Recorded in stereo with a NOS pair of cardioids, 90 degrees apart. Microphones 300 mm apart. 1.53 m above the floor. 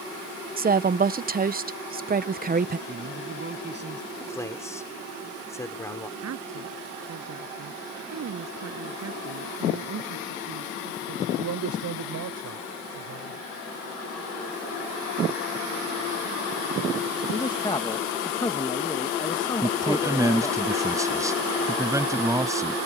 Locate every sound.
0.6 s a woman speaking: 30° right
2.9 s a man speaking: 35° right
4.2 s a man speaking: 10° left
6.2 s a woman speaking: 55° right
11.4 s a man speaking: 70° right
17.3 s a man speaking: 15° left
19.6 s a man speaking: 10° right